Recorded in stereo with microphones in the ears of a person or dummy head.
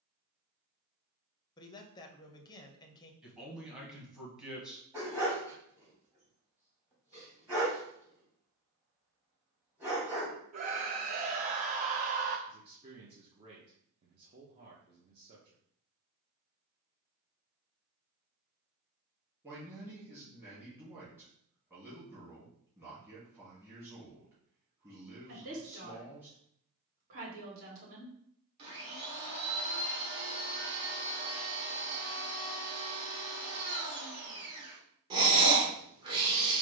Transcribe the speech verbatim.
But he left that room again and came If only I can forget. His experience is great, and his whole heart is in his subject. Why, Nanny is Nanny Dwight, a little girl, not yet five years old, who lives At in a this door, small... cried the old gentleman.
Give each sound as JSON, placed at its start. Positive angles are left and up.
{"t": 1.6, "sound": "a man speaking", "side_deg": 20, "distance_m": 0.5}
{"t": 3.2, "sound": "a man speaking", "side_deg": -5, "distance_m": 1.2}
{"t": 4.9, "sound": "a dog barking", "side_deg": -15, "distance_m": 1.8}
{"t": 10.5, "sound": "a scream", "side_deg": -40, "distance_m": 0.7}
{"t": 12.5, "sound": "a man speaking", "side_deg": -35, "distance_m": 0.7}
{"t": 19.4, "sound": "a man speaking", "side_deg": -10, "distance_m": 1.9}
{"t": 25.3, "sound": "a woman speaking", "side_deg": -45, "distance_m": 1.5}
{"t": 28.6, "sound": "a blender", "side_deg": -35, "distance_m": 1.5}
{"t": 35.1, "sound": "breathing", "side_deg": -30, "distance_m": 1.2}